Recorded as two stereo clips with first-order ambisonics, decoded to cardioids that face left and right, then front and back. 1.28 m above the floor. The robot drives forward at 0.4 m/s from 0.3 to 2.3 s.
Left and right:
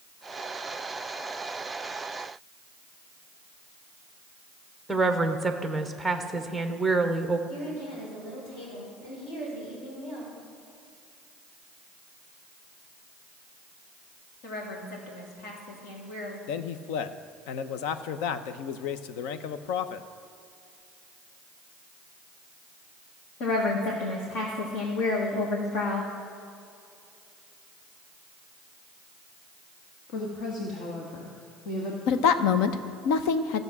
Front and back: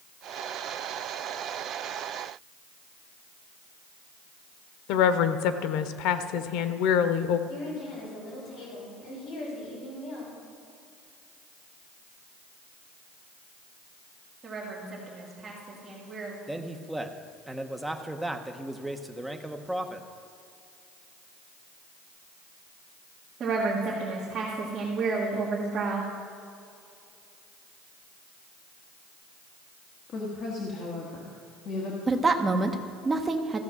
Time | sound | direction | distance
4.9 | a woman speaking | 5° right | 0.7 m
7.5 | a woman speaking | 55° left | 5 m
14.4 | a woman speaking | 110° left | 3 m
16.5 | a man speaking | 95° left | 0.7 m
23.4 | a woman speaking | 120° left | 1.7 m
30.1 | a woman speaking | 50° left | 1.5 m
32.1 | a woman speaking | 105° left | 0.7 m